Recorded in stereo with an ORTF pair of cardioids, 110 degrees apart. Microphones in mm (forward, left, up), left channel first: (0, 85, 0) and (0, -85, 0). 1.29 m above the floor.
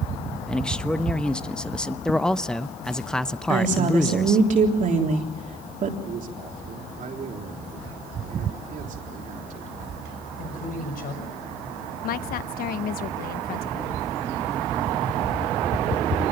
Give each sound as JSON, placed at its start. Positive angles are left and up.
{"t": 0.5, "sound": "a man speaking", "azimuth_deg": 5, "distance_m": 1.1}
{"t": 2.0, "sound": "a man speaking", "azimuth_deg": 5, "distance_m": 0.7}
{"t": 3.5, "sound": "a woman speaking", "azimuth_deg": -50, "distance_m": 3.5}
{"t": 6.0, "sound": "a man speaking", "azimuth_deg": -50, "distance_m": 4.0}
{"t": 10.4, "sound": "a man speaking", "azimuth_deg": 55, "distance_m": 7.0}
{"t": 12.0, "sound": "a woman speaking", "azimuth_deg": 60, "distance_m": 0.9}